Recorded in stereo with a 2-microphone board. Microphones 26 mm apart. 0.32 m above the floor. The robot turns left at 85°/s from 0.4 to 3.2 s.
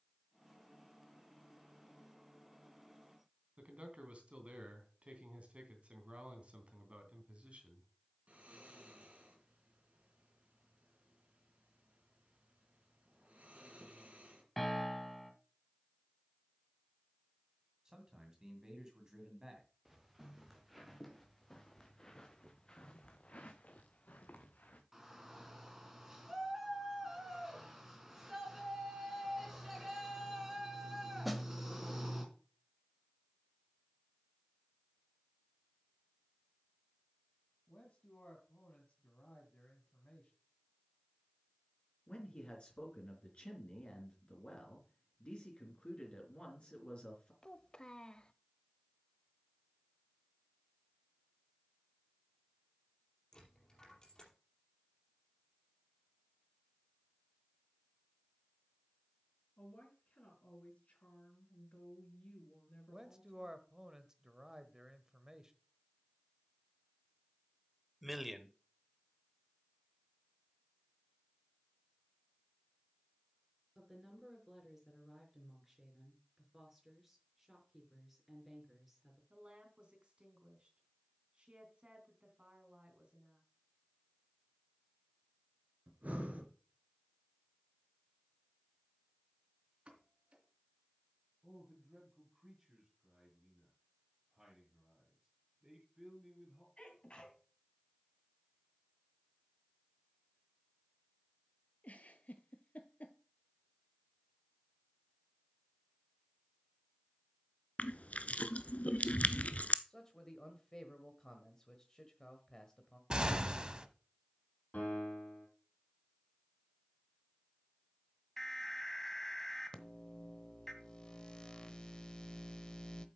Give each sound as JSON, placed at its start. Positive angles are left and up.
{"t": 3.6, "sound": "a man speaking", "side_deg": -55, "distance_m": 3.0}
{"t": 8.3, "sound": "snoring", "side_deg": -65, "distance_m": 4.0}
{"t": 14.6, "sound": "a piano", "side_deg": 0, "distance_m": 1.4}
{"t": 17.9, "sound": "a man speaking", "side_deg": -30, "distance_m": 2.0}
{"t": 19.9, "sound": "footsteps", "side_deg": -15, "distance_m": 3.0}
{"t": 24.9, "sound": "a shout", "side_deg": -15, "distance_m": 4.0}
{"t": 31.2, "sound": "a snare drum", "side_deg": 0, "distance_m": 1.1}
{"t": 37.7, "sound": "a man speaking", "side_deg": 60, "distance_m": 2.0}
{"t": 42.1, "sound": "a man speaking", "side_deg": 45, "distance_m": 3.5}
{"t": 47.4, "sound": "a child speaking", "side_deg": 30, "distance_m": 0.6}
{"t": 53.3, "sound": "a dropped coin", "side_deg": 25, "distance_m": 4.0}
{"t": 59.6, "sound": "a woman speaking", "side_deg": 65, "distance_m": 4.5}
{"t": 62.9, "sound": "a man speaking", "side_deg": -25, "distance_m": 1.1}
{"t": 68.0, "sound": "a man speaking", "side_deg": -5, "distance_m": 0.8}
{"t": 73.8, "sound": "a woman speaking", "side_deg": -10, "distance_m": 5.0}
{"t": 79.3, "sound": "a woman speaking", "side_deg": -45, "distance_m": 3.5}
{"t": 85.9, "sound": "breathing", "side_deg": -75, "distance_m": 3.0}
{"t": 89.8, "sound": "a pop", "side_deg": -45, "distance_m": 3.0}
{"t": 91.4, "sound": "a man speaking", "side_deg": -30, "distance_m": 5.0}
{"t": 96.8, "sound": "a sneeze", "side_deg": 50, "distance_m": 3.0}
{"t": 101.8, "sound": "a giggle", "side_deg": 70, "distance_m": 1.1}
{"t": 107.8, "sound": "crushing", "side_deg": 70, "distance_m": 0.6}
{"t": 109.8, "sound": "a man speaking", "side_deg": 25, "distance_m": 1.3}
{"t": 113.1, "sound": "an explosion", "side_deg": -40, "distance_m": 0.8}
{"t": 114.7, "sound": "a piano", "side_deg": 80, "distance_m": 5.5}
{"t": 118.4, "sound": "an alarm", "side_deg": 10, "distance_m": 1.8}
{"t": 119.7, "sound": "a microwave", "side_deg": 35, "distance_m": 0.9}